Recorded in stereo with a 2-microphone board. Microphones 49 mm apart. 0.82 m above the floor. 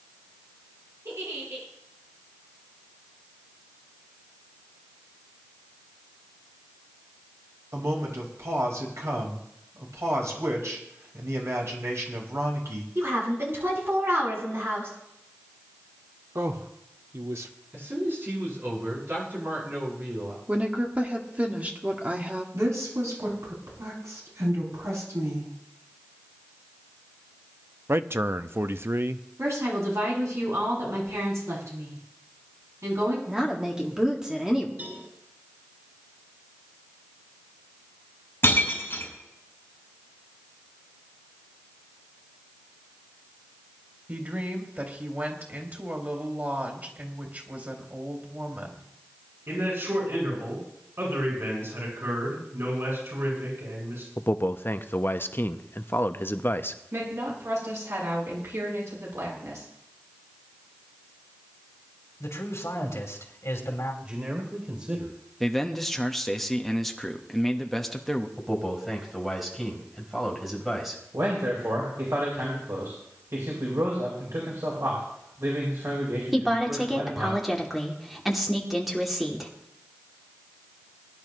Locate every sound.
1.1 s a giggle: 65° right (ahead or behind), 7 m
7.7 s a man speaking: 80° right, 4.5 m
12.9 s a woman speaking: 55° right (ahead or behind), 7 m
16.4 s a man speaking: 70° right (ahead or behind), 1.7 m
17.7 s a man speaking: 50° right (ahead or behind), 8 m
20.5 s a woman speaking: 30° right (ahead or behind), 1.9 m
22.5 s a woman speaking: 80° right, 7 m
27.9 s a man speaking: 55° right (ahead or behind), 0.7 m
29.4 s a woman speaking: 80° right, 7 m
33.3 s a woman speaking: 15° right (ahead or behind), 1.9 m
34.8 s a cowbell: 50° right (ahead or behind), 5 m
38.4 s breaking glass: 50° left (ahead or behind), 5 m
44.1 s a woman speaking: 40° right (ahead or behind), 3 m
49.5 s a man speaking: 60° right (ahead or behind), 7.5 m
54.2 s a man speaking: 50° left (ahead or behind), 0.8 m
56.9 s a woman speaking: 75° right (ahead or behind), 8 m
62.2 s a man speaking: 65° left (ahead or behind), 3.5 m
64.0 s a man speaking: 35° right (ahead or behind), 2.5 m
65.4 s a man speaking: 5° left (ahead or behind), 1.1 m
68.4 s a man speaking: 5° right (ahead or behind), 3.5 m
71.1 s a man speaking: 75° right (ahead or behind), 4 m
76.3 s a woman speaking: 5° right (ahead or behind), 2.5 m